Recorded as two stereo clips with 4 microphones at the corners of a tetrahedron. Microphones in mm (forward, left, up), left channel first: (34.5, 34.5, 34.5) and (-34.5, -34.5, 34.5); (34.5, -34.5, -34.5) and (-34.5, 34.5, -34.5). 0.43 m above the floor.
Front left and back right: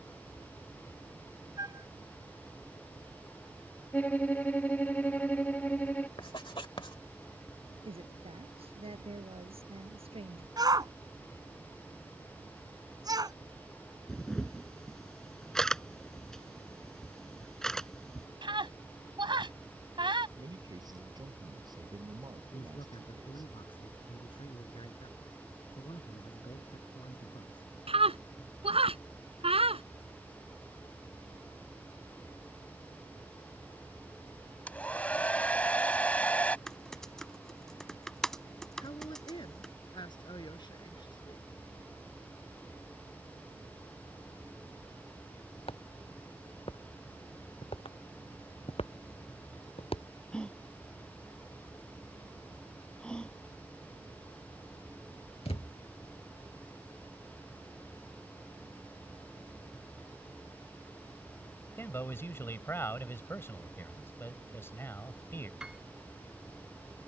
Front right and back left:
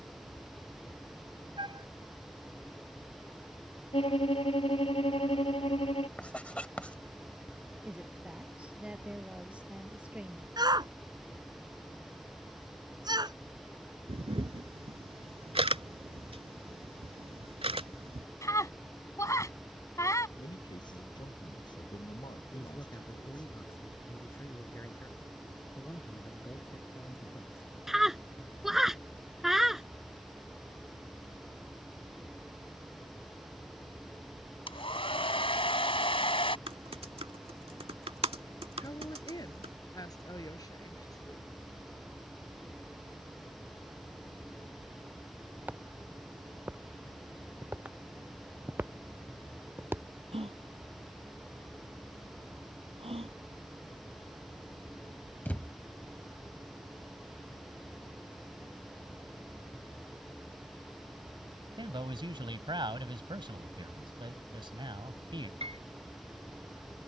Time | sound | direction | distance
1.6 | a flute | 175° left | ?
3.9 | a violin | 30° right | ?
6.2 | writing | 30° left | ?
7.8 | a woman speaking | 150° right | ?
10.6 | a shout | straight behind | ?
14.1 | a camera shutter | 130° left | ?
18.4 | a scream | 105° right | ?
20.4 | a man speaking | 90° right | ?
22.5 | a man speaking | 20° left | ?
27.9 | a scream | 140° right | ?
34.7 | a hair dryer | 30° right | ?
36.7 | typing on a keyboard | 130° left | ?
38.8 | a woman speaking | 5° left | ?
45.7 | footsteps | 60° left | ?
50.3 | a gasp | 125° left | ?
55.5 | a thud | 25° left | ?
61.8 | a man speaking | 110° left | ?
65.6 | a piano | 140° left | ?